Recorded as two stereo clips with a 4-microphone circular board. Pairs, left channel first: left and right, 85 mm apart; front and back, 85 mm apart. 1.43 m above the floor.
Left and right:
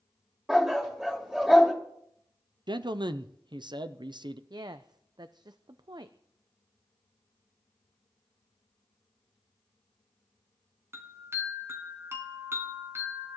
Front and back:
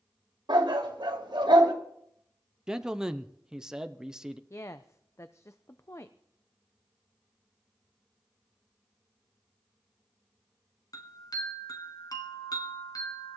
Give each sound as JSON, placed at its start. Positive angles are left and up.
{"t": 0.5, "sound": "a dog barking", "azimuth_deg": -170, "distance_m": 2.0}
{"t": 2.7, "sound": "a man speaking", "azimuth_deg": -100, "distance_m": 0.6}
{"t": 4.5, "sound": "a woman speaking", "azimuth_deg": -55, "distance_m": 0.5}
{"t": 10.9, "sound": "a chime", "azimuth_deg": -35, "distance_m": 2.5}